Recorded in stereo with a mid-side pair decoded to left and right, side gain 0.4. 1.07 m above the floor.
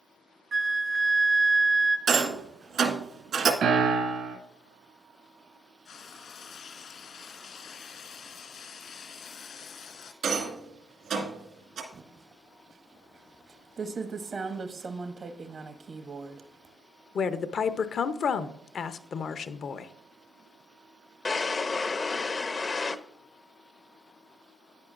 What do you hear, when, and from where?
0.5 s a flute: 30° right, 0.6 m
2.1 s a rattle: 60° right, 1.5 m
3.6 s a piano: 70° right, 1.8 m
5.8 s frying: 70° left, 1.6 m
10.2 s a rattle: 70° right, 1.9 m
11.9 s typing on a keyboard: 45° right, 0.9 m
17.1 s a woman speaking: 60° left, 0.7 m
21.2 s a drawer: 40° left, 0.6 m